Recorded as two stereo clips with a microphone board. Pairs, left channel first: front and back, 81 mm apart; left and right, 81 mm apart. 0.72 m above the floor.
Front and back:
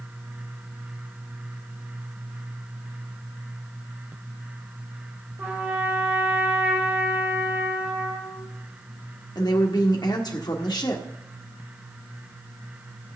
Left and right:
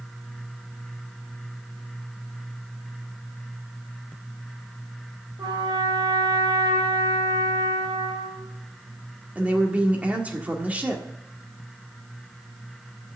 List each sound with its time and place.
5.4 s a trumpet: 115° right, 3 m
9.3 s a woman speaking: 20° right, 1.5 m